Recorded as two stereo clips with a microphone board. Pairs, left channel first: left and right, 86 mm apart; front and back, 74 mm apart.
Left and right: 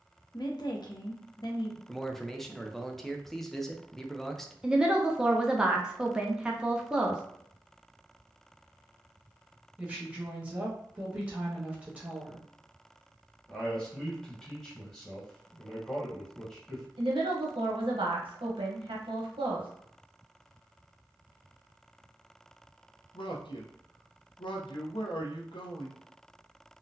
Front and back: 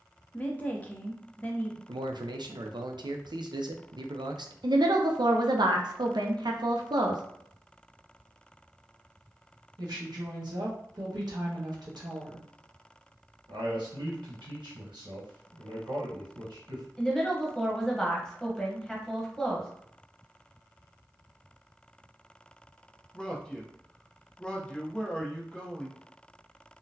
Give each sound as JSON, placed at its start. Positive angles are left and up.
{"t": 0.3, "sound": "a woman speaking", "azimuth_deg": 65, "distance_m": 0.7}
{"t": 1.9, "sound": "a man speaking", "azimuth_deg": 175, "distance_m": 0.5}
{"t": 4.6, "sound": "a woman speaking", "azimuth_deg": -170, "distance_m": 0.5}
{"t": 9.8, "sound": "a woman speaking", "azimuth_deg": -165, "distance_m": 1.2}
{"t": 13.5, "sound": "a man speaking", "azimuth_deg": 180, "distance_m": 1.0}
{"t": 17.0, "sound": "a woman speaking", "azimuth_deg": -85, "distance_m": 1.0}
{"t": 23.1, "sound": "a man speaking", "azimuth_deg": 75, "distance_m": 0.7}